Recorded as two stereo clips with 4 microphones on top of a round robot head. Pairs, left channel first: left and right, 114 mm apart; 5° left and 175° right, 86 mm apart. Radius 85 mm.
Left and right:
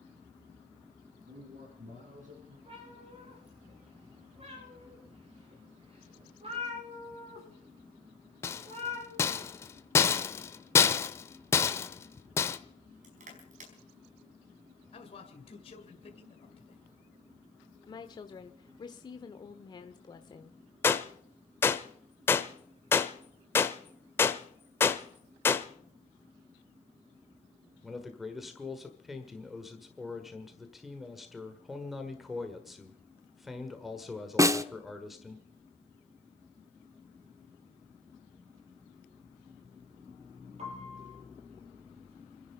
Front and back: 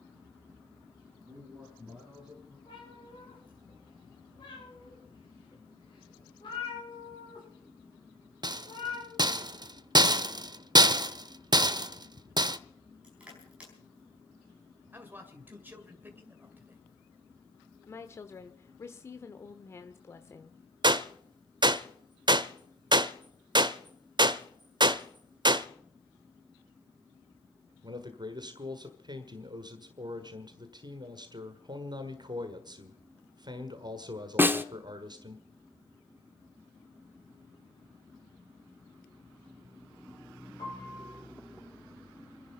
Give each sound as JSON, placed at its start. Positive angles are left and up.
{"t": 1.3, "sound": "a man speaking", "azimuth_deg": -100, "distance_m": 5.0}
{"t": 2.7, "sound": "a cat meowing", "azimuth_deg": -50, "distance_m": 8.0}
{"t": 8.4, "sound": "a rattle", "azimuth_deg": 155, "distance_m": 0.8}
{"t": 13.0, "sound": "crushing", "azimuth_deg": -95, "distance_m": 5.0}
{"t": 14.9, "sound": "a man speaking", "azimuth_deg": 120, "distance_m": 2.0}
{"t": 17.9, "sound": "a woman speaking", "azimuth_deg": 55, "distance_m": 1.0}
{"t": 20.8, "sound": "a gunshot", "azimuth_deg": 160, "distance_m": 0.9}
{"t": 27.8, "sound": "a man speaking", "azimuth_deg": 180, "distance_m": 1.6}
{"t": 34.4, "sound": "a snare drum", "azimuth_deg": -130, "distance_m": 0.8}
{"t": 40.6, "sound": "a piano", "azimuth_deg": -60, "distance_m": 7.0}